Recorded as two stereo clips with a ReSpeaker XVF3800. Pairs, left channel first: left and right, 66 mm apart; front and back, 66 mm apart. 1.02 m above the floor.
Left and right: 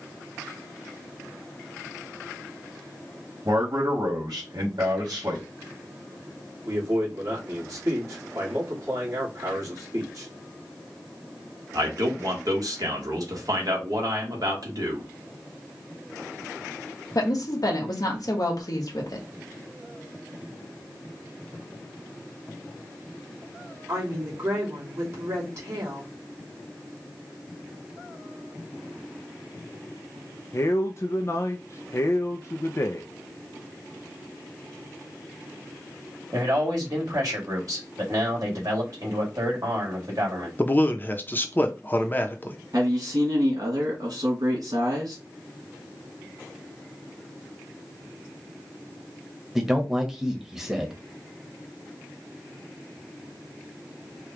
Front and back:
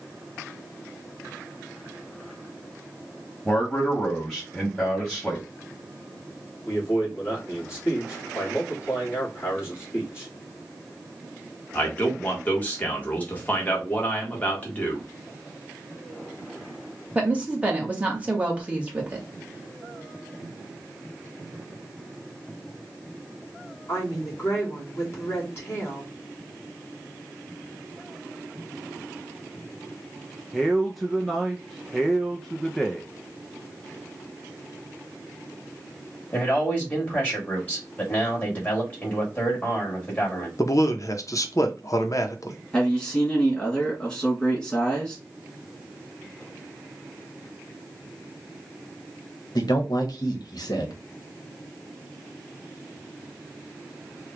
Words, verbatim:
Margaret arose and bowed at Slate. We avoid monotony in speech by multiplying our powers of speech. I don't want those scoundrels to find out what I am about to do. But Missus Bennet was not so well pleased with it. I mean the gray one with the red tail. Hail to the night, hail to the day. There had always been pressure groups, but now they developed into a third arm of the government. The balloon has to split automatically. Have you seen any other of so great size? They don't like heat, he said.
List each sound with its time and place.
3.5 s a man speaking: 75° right, 1.9 m
6.7 s a man speaking: 50° right, 2.5 m
11.7 s a man speaking: 65° right, 1.5 m
17.1 s a woman speaking: 110° left, 1.4 m
23.9 s a woman speaking: 45° right, 2.5 m
30.5 s a man speaking: 90° left, 0.5 m
36.3 s a man speaking: 60° right, 2.5 m
40.6 s a man speaking: 30° left, 0.8 m
42.7 s a man speaking: 70° right, 2.5 m
49.5 s a man speaking: 5° right, 1.3 m